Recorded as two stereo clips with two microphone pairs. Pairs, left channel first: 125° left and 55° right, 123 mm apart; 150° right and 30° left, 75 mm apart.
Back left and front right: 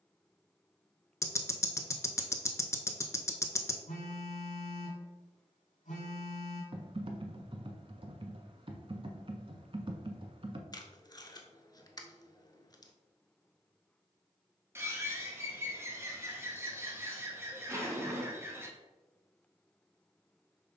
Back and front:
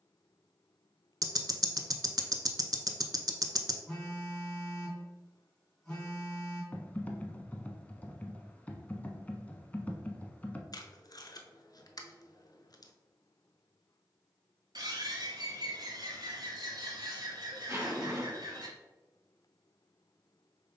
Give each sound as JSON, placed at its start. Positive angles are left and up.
{"t": 1.2, "sound": "ticking", "azimuth_deg": 60, "distance_m": 0.5}
{"t": 3.9, "sound": "a phone buzzing", "azimuth_deg": 125, "distance_m": 2.0}
{"t": 6.7, "sound": "typing on a keyboard", "azimuth_deg": -85, "distance_m": 0.6}
{"t": 10.7, "sound": "tape being pulled", "azimuth_deg": 175, "distance_m": 0.6}
{"t": 14.8, "sound": "a bird", "azimuth_deg": 15, "distance_m": 1.0}
{"t": 17.7, "sound": "a zipper", "azimuth_deg": 0, "distance_m": 1.5}